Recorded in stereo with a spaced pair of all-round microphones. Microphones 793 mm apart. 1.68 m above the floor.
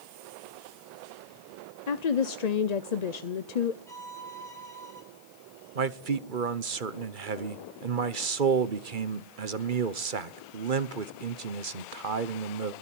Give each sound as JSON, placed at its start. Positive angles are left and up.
{"t": 1.9, "sound": "a woman speaking", "side_deg": 55, "distance_m": 0.9}
{"t": 3.9, "sound": "a violin", "side_deg": 5, "distance_m": 5.0}
{"t": 5.8, "sound": "a man speaking", "side_deg": -85, "distance_m": 1.3}